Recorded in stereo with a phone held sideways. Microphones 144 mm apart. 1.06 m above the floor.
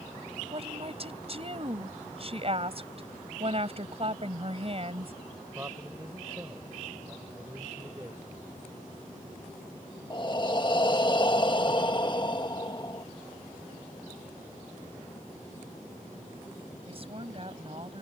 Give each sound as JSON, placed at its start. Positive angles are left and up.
{"t": 0.5, "sound": "a woman speaking", "side_deg": -45}
{"t": 5.5, "sound": "a man speaking", "side_deg": -15}
{"t": 10.1, "sound": "breathing", "side_deg": 35}
{"t": 16.9, "sound": "a woman speaking", "side_deg": -40}